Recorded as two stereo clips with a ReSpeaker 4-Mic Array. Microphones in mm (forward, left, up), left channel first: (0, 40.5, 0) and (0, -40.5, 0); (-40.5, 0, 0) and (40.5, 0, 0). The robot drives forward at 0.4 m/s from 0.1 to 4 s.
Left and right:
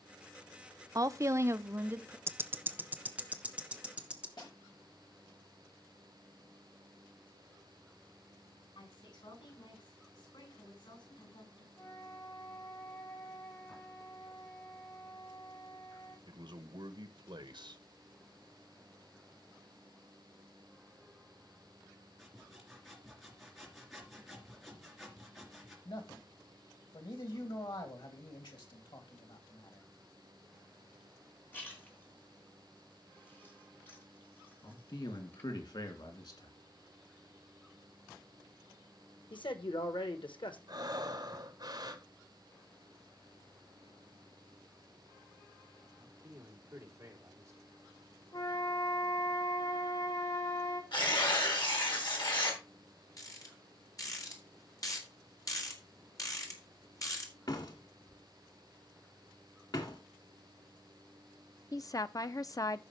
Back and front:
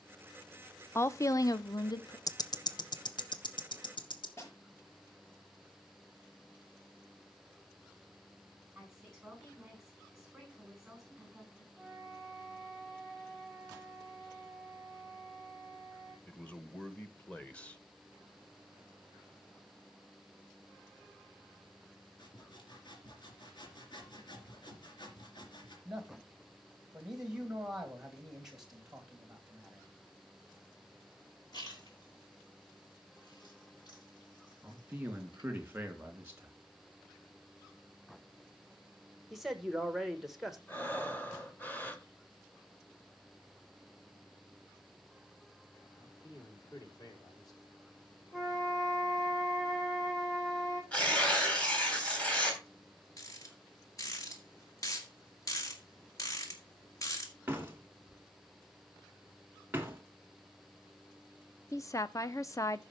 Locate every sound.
0.9 s a woman speaking: 125° right, 0.5 m; by 2.2 s 155° right, 0.9 m
2.3 s ticking: 145° right, 0.5 m; by 4.3 s 165° right, 1.1 m
4.4 s a snare drum: 125° left, 6 m
8.8 s a woman speaking: 85° left, 9.5 m
11.8 s a flute: 120° left, 6 m
16.3 s a man speaking: 105° right, 0.9 m
22.2 s sawing: straight behind, 3 m
25.9 s a man speaking: 85° left, 2.5 m
31.5 s a splash: 155° left, 3 m
34.6 s a man speaking: 70° left, 2.5 m
39.3 s a man speaking: 90° left, 1.2 m
40.7 s breathing: 115° right, 1.1 m
46.0 s a man speaking: 145° right, 3.5 m
48.3 s a flute: 95° left, 3.5 m
50.9 s tearing paper: 105° left, 3 m
53.2 s a rattle: 135° left, 2 m
57.5 s a door slam: 65° left, 2.0 m
61.7 s a woman speaking: 130° left, 0.5 m